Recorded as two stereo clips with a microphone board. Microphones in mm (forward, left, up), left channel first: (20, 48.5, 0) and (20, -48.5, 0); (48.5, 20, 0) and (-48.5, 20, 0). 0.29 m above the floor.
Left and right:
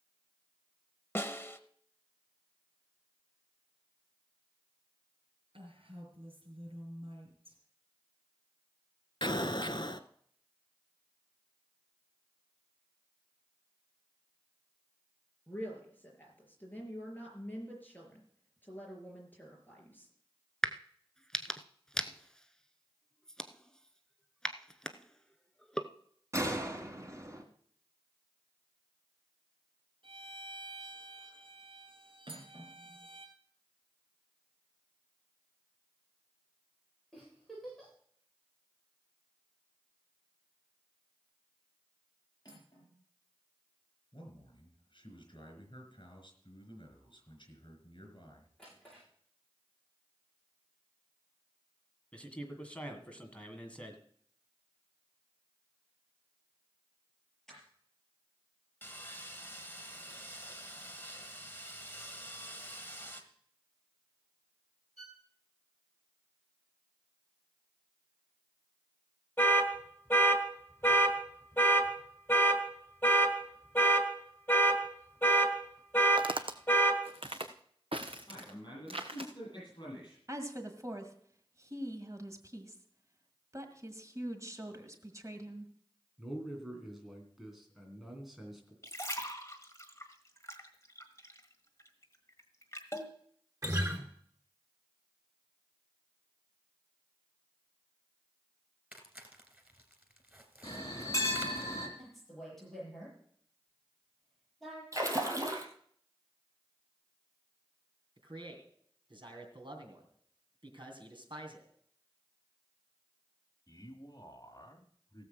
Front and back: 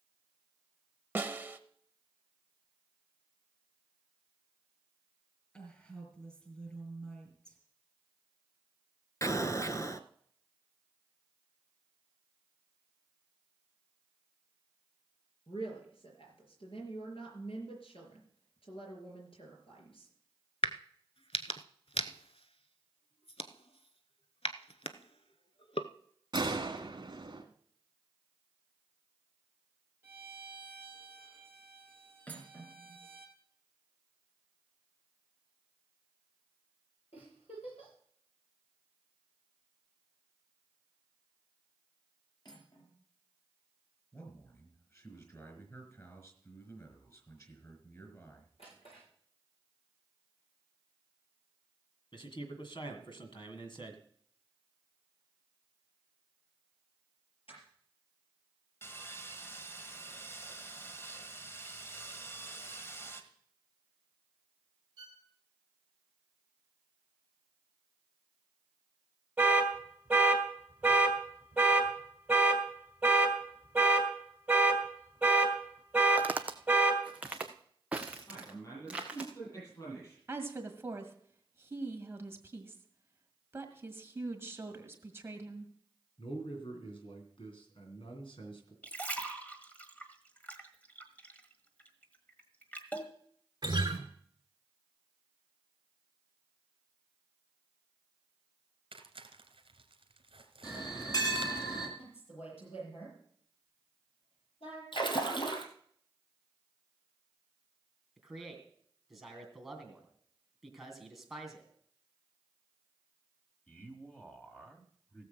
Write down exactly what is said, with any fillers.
A helpless little mite. Really, said Athos, to them you are not men but children, to let a woman terrify you. One morning, she was driving her cows through the meadows when she heard nearby. Mister Teabrook was silent for some time and then said, As for the fourth, he held his peace, but his huge shoulders betrayed him. No river is like this, and none sensible. That's the way to win her. To create, desireth the loving one, because he despiseth it. You are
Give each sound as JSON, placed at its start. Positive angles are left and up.
{"t": 1.1, "sound": "a snare drum", "azimuth_deg": 130, "distance_m": 0.6}
{"t": 5.5, "sound": "a woman speaking", "azimuth_deg": -80, "distance_m": 5.0}
{"t": 9.2, "sound": "an explosion", "azimuth_deg": 55, "distance_m": 0.7}
{"t": 15.5, "sound": "a woman speaking", "azimuth_deg": 20, "distance_m": 4.5}
{"t": 20.6, "sound": "a crack", "azimuth_deg": 5, "distance_m": 0.7}
{"t": 26.3, "sound": "a gunshot", "azimuth_deg": -145, "distance_m": 1.6}
{"t": 30.0, "sound": "a violin", "azimuth_deg": -115, "distance_m": 2.5}
{"t": 32.3, "sound": "cutlery clinking", "azimuth_deg": -75, "distance_m": 2.5}
{"t": 37.1, "sound": "a giggle", "azimuth_deg": 5, "distance_m": 8.5}
{"t": 42.5, "sound": "cutlery clinking", "azimuth_deg": 40, "distance_m": 4.0}
{"t": 44.1, "sound": "a man speaking", "azimuth_deg": 55, "distance_m": 4.0}
{"t": 48.6, "sound": "a drawer", "azimuth_deg": 10, "distance_m": 9.0}
{"t": 52.1, "sound": "a man speaking", "azimuth_deg": 15, "distance_m": 1.9}
{"t": 57.5, "sound": "crushing", "azimuth_deg": 5, "distance_m": 5.0}
{"t": 58.8, "sound": "sawing", "azimuth_deg": 40, "distance_m": 1.4}
{"t": 65.0, "sound": "a violin", "azimuth_deg": -140, "distance_m": 3.0}
{"t": 69.4, "sound": "an alarm", "azimuth_deg": 130, "distance_m": 1.9}
{"t": 76.2, "sound": "footsteps", "azimuth_deg": -110, "distance_m": 0.7}
{"t": 78.3, "sound": "a man speaking", "azimuth_deg": 50, "distance_m": 9.0}
{"t": 80.3, "sound": "a woman speaking", "azimuth_deg": -130, "distance_m": 1.8}
{"t": 86.2, "sound": "a man speaking", "azimuth_deg": -5, "distance_m": 3.0}
{"t": 88.8, "sound": "a splash", "azimuth_deg": 60, "distance_m": 1.5}
{"t": 93.6, "sound": "a guitar", "azimuth_deg": -140, "distance_m": 3.0}
{"t": 98.9, "sound": "tearing paper", "azimuth_deg": -165, "distance_m": 1.9}
{"t": 100.6, "sound": "a bell", "azimuth_deg": 40, "distance_m": 3.0}
{"t": 102.0, "sound": "a woman speaking", "azimuth_deg": 0, "distance_m": 8.5}
{"t": 104.9, "sound": "a splash", "azimuth_deg": -35, "distance_m": 2.0}
{"t": 108.2, "sound": "a man speaking", "azimuth_deg": -95, "distance_m": 3.0}
{"t": 113.7, "sound": "a man speaking", "azimuth_deg": 70, "distance_m": 1.6}